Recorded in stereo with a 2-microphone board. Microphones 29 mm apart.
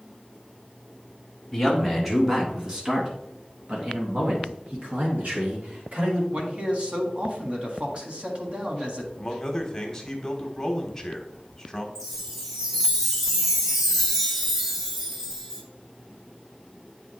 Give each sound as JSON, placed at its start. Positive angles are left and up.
{"t": 1.5, "sound": "a man speaking", "side_deg": 0, "distance_m": 2.0}
{"t": 6.3, "sound": "a man speaking", "side_deg": -45, "distance_m": 1.4}
{"t": 9.2, "sound": "a man speaking", "side_deg": 15, "distance_m": 1.1}
{"t": 11.9, "sound": "a chime", "side_deg": -10, "distance_m": 1.7}